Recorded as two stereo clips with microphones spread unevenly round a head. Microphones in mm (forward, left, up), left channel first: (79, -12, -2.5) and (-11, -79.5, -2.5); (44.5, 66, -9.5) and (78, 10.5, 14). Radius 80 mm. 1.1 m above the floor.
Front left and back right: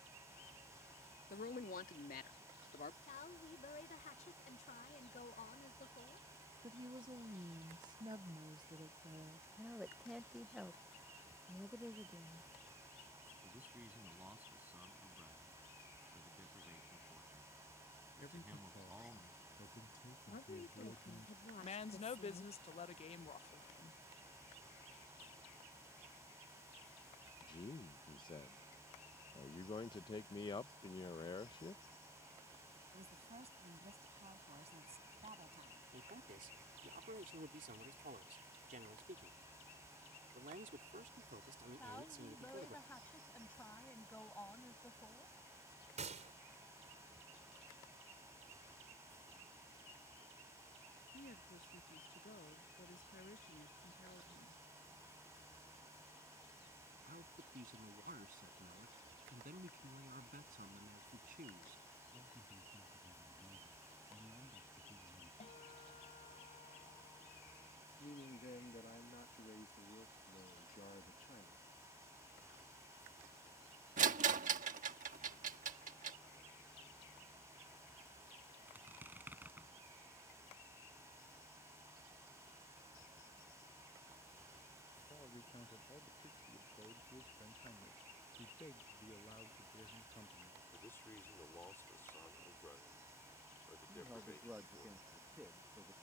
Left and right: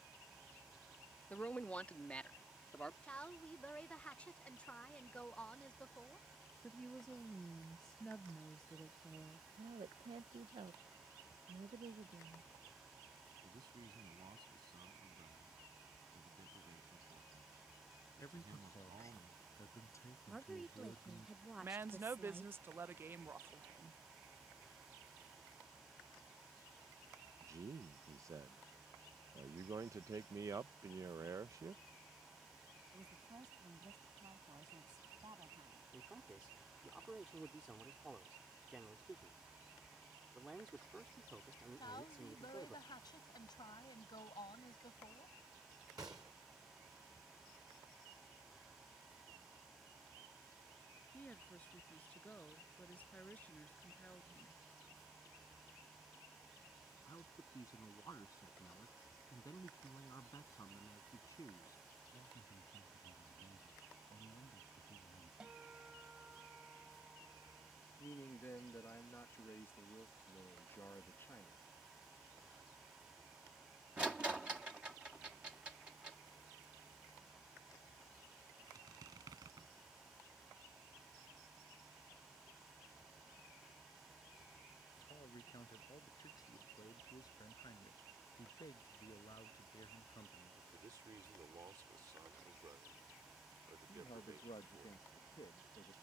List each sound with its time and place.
1.3 s a man speaking: 55° left; by 2.9 s 45° left
3.0 s a woman speaking: 60° left
6.6 s a woman speaking: straight behind
9.6 s a woman speaking: 55° right
13.4 s a man speaking: 65° right
18.2 s a man speaking: 85° left
20.3 s a woman speaking: 35° left
21.6 s a woman speaking: 5° left
27.4 s a man speaking: 15° right
32.9 s a woman speaking: 115° right
35.9 s a man speaking: 145° right
41.8 s a woman speaking: 120° left
46.0 s a gunshot: 130° right
51.1 s a woman speaking: 55° left
57.1 s a man speaking: 165° right
62.1 s a man speaking: 130° left
65.4 s a guitar: 15° left
68.0 s a man speaking: 75° left
74.0 s a rattle: 140° right
78.7 s a squeak: 70° right
85.0 s a man speaking: 105° left
90.7 s a man speaking: 35° right
93.9 s a man speaking: 135° left